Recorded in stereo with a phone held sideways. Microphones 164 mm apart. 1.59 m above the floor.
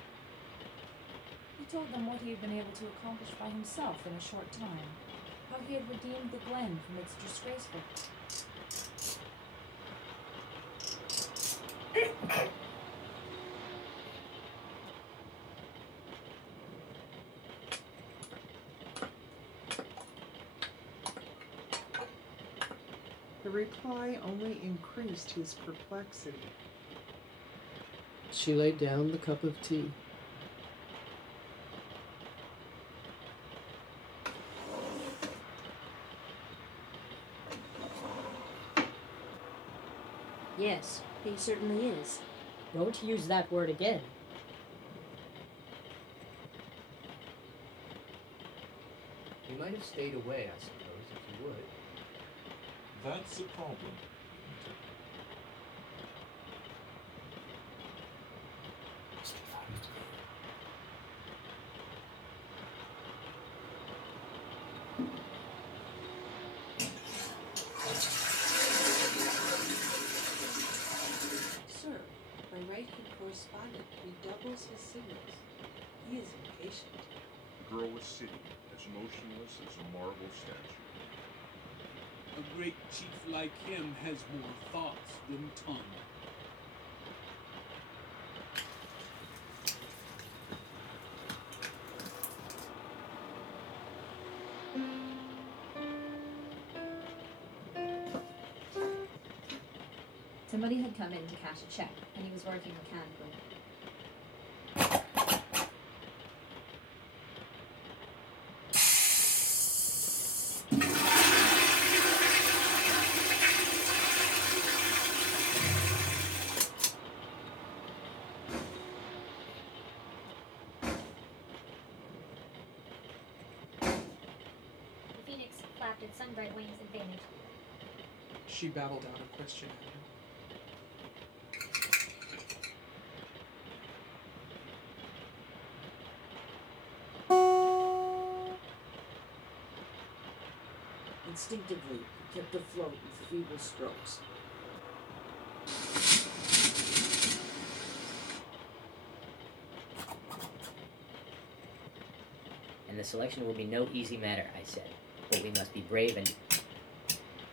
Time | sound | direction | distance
1.6 | a woman speaking | 55° right (ahead or behind) | 1.2 m
8.0 | cutlery clinking | 45° right (ahead or behind) | 1.5 m
11.9 | a sneeze | 35° left (ahead or behind) | 1.0 m
17.7 | chopping | 35° right (ahead or behind) | 0.7 m
23.4 | a woman speaking | 5° right (ahead or behind) | 0.9 m
28.3 | a woman speaking | 30° left (ahead or behind) | 0.6 m
34.2 | a drawer | 35° right (ahead or behind) | 1.6 m
40.6 | a woman speaking | 45° left (ahead or behind) | 0.5 m
42.7 | a woman speaking | 25° left (ahead or behind) | 0.6 m
49.5 | a man speaking | 50° right (ahead or behind) | 1.1 m
53.0 | a man speaking | 5° right (ahead or behind) | 1.1 m
59.2 | whispering | 35° right (ahead or behind) | 1.3 m
65.0 | a thud | 10° left (ahead or behind) | 1.5 m
66.8 | a toilet flushing | 20° left (ahead or behind) | 1.4 m
71.7 | a woman speaking | 35° right (ahead or behind) | 1.0 m
77.6 | a man speaking | 15° right (ahead or behind) | 0.7 m
82.3 | a man speaking | 55° left (ahead or behind) | 0.8 m
88.5 | tearing paper | 85° right | 1.0 m
94.7 | a piano | 15° right (ahead or behind) | 1.4 m
98.1 | footsteps | 30° right (ahead or behind) | 1.9 m
100.5 | a woman speaking | 15° right (ahead or behind) | 1.0 m
104.8 | a zipper | 10° right (ahead or behind) | 0.5 m
108.7 | a hiss | 65° right (ahead or behind) | 0.9 m
110.7 | a toilet flushing | 10° right (ahead or behind) | 1.1 m
116.6 | a camera shutter | 5° left (ahead or behind) | 1.4 m
118.5 | knocking | 5° left (ahead or behind) | 0.7 m
125.2 | a woman speaking | 40° right (ahead or behind) | 1.2 m
128.5 | a woman speaking | 55° right (ahead or behind) | 0.9 m
131.5 | a rattle | 25° right (ahead or behind) | 1.0 m
137.3 | a guitar | 35° right (ahead or behind) | 0.8 m
141.2 | a woman speaking | 25° right (ahead or behind) | 0.9 m
145.7 | a bird | 25° left (ahead or behind) | 0.8 m
149.9 | a zipper | 15° left (ahead or behind) | 0.5 m
152.9 | a man speaking | 55° right (ahead or behind) | 0.7 m
155.3 | a camera shutter | 15° right (ahead or behind) | 1.6 m